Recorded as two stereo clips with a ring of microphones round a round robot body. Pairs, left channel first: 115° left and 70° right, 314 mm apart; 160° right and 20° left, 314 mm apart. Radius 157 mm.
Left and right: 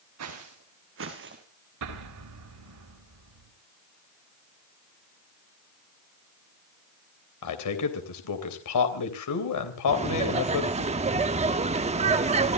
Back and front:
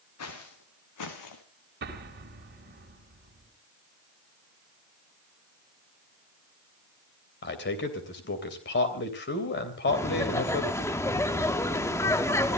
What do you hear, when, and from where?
0.2 s footsteps: 110° right, 4 m; by 1.4 s 130° right, 3 m
1.8 s an explosion: 35° right, 3 m
7.4 s a man speaking: 145° left, 3 m
9.9 s laughter: 90° right, 1.1 m